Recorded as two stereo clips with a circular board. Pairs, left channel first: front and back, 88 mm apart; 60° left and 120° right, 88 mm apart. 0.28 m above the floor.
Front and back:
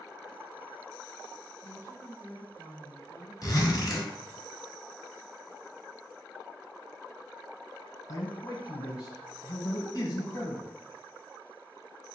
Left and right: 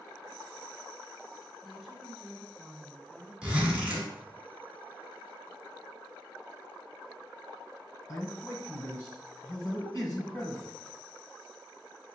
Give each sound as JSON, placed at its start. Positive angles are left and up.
{"t": 1.6, "sound": "a woman speaking", "azimuth_deg": -40, "distance_m": 1.5}
{"t": 3.4, "sound": "a zipper", "azimuth_deg": -40, "distance_m": 1.4}
{"t": 8.1, "sound": "a man speaking", "azimuth_deg": 20, "distance_m": 1.5}